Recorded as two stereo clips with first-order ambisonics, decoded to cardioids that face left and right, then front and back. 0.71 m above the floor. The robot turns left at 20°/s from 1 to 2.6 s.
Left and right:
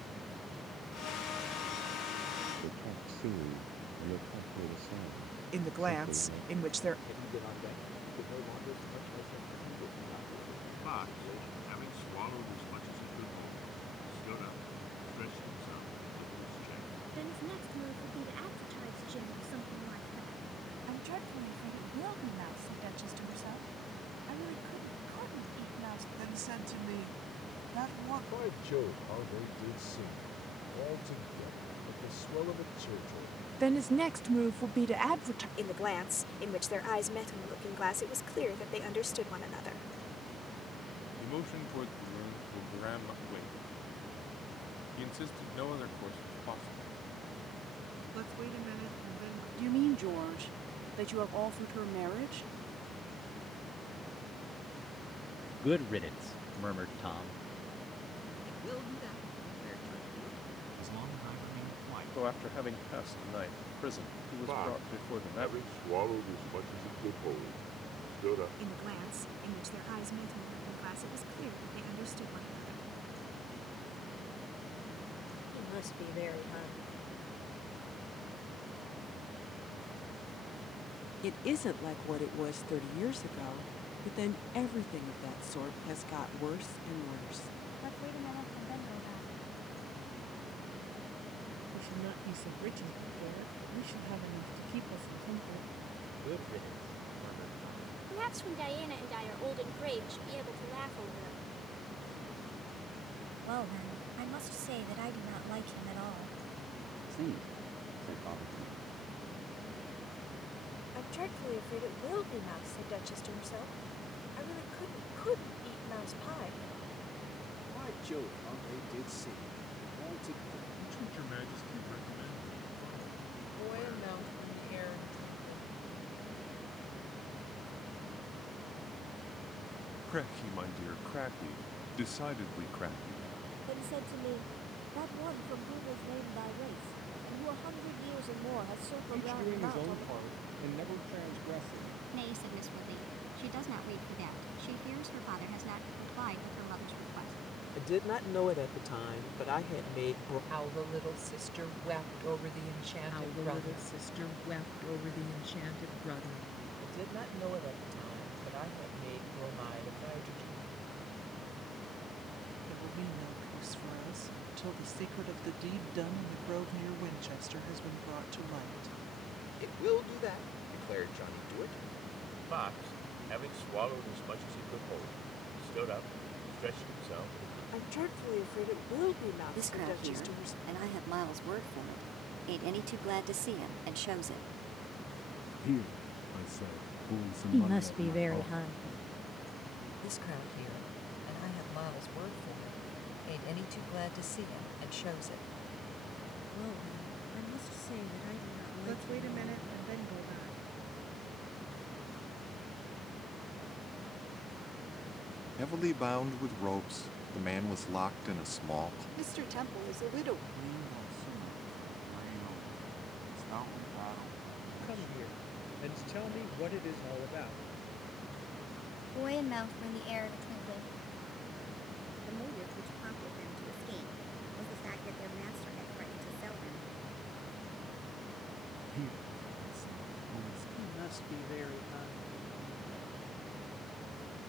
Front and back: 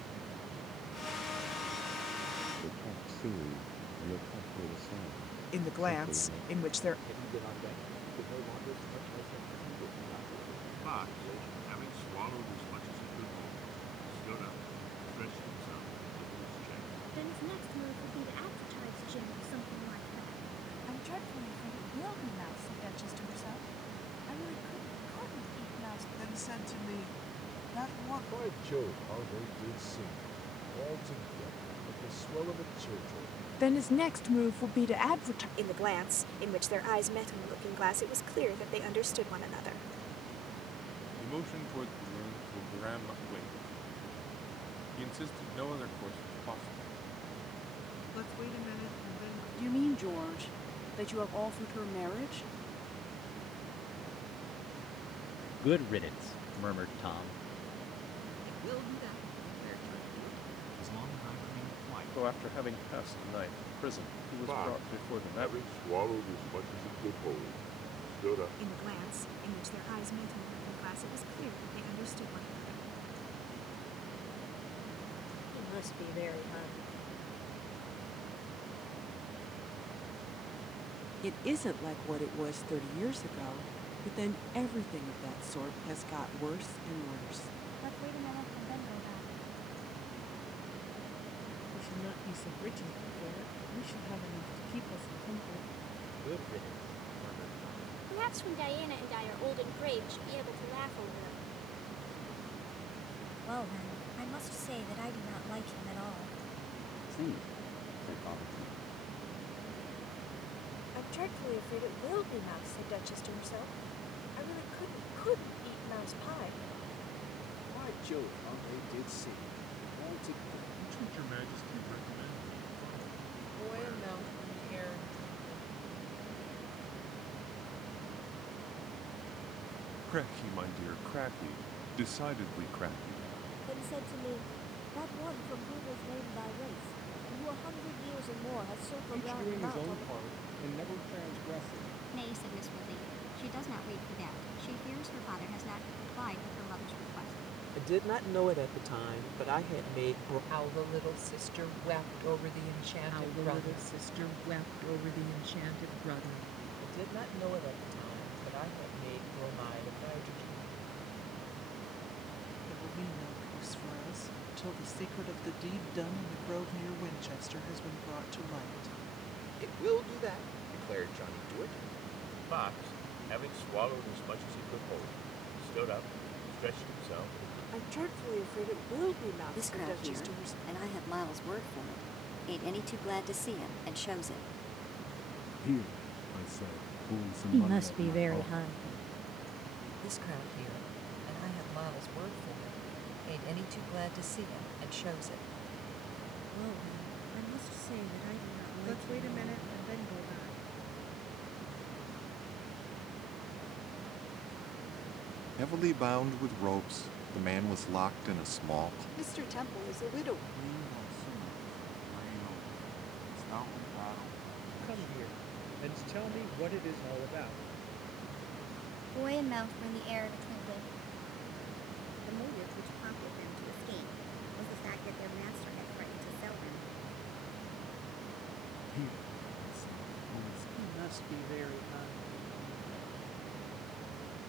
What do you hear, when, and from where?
2.6 s a man speaking: 110° right
5.5 s a woman speaking: 40° right
7.1 s a man speaking: 135° left
10.8 s a man speaking: 130° left
17.1 s a woman speaking: 150° right
20.9 s a woman speaking: 90° right
26.2 s a woman speaking: 75° right
28.3 s a man speaking: 100° left
33.6 s a woman speaking: 30° right
35.6 s a woman speaking: 155° left
41.2 s a man speaking: 100° left
48.1 s a woman speaking: 45° right
49.6 s a woman speaking: 85° right
55.6 s a man speaking: 15° left
58.5 s a man speaking: 170° left
60.8 s a man speaking: 125° right
62.1 s a man speaking: 35° left
64.5 s a man speaking: 125° right
68.6 s a woman speaking: 135° right
75.5 s a woman speaking: 45° left
81.2 s a woman speaking: 100° left
87.8 s a woman speaking: 140° left
91.7 s a woman speaking: 80° right
96.2 s a man speaking: 120° right
98.1 s a woman speaking: 160° right
103.4 s a woman speaking: 95° right
107.1 s a man speaking: 45° right
111.0 s a woman speaking: 30° left
117.7 s a man speaking: 5° left
120.8 s a man speaking: 150° left
123.6 s a woman speaking: 100° left
130.1 s a man speaking: 155° left
133.7 s a woman speaking: 90° right
139.1 s a man speaking: 105° right
142.1 s a woman speaking: 85° right
147.8 s a woman speaking: 145° left
150.5 s a woman speaking: 165° right
153.1 s a woman speaking: 160° left
156.8 s a woman speaking: 150° right
162.7 s a woman speaking: 95° right
169.6 s a man speaking: 120° left
172.5 s a man speaking: 150° right
177.7 s a woman speaking: 105° left
179.6 s a woman speaking: 85° right
185.6 s a man speaking: 55° left
187.5 s a woman speaking: 170° left
190.0 s a woman speaking: 130° left
196.5 s a woman speaking: 150° left
198.9 s a woman speaking: 125° right
205.6 s a man speaking: 170° left
209.2 s a woman speaking: 65° right
210.5 s a man speaking: 135° right
214.8 s a woman speaking: 140° left
219.2 s a woman speaking: 140° left
222.3 s a woman speaking: 170° right
228.9 s a man speaking: 30° right
230.8 s a woman speaking: 150° left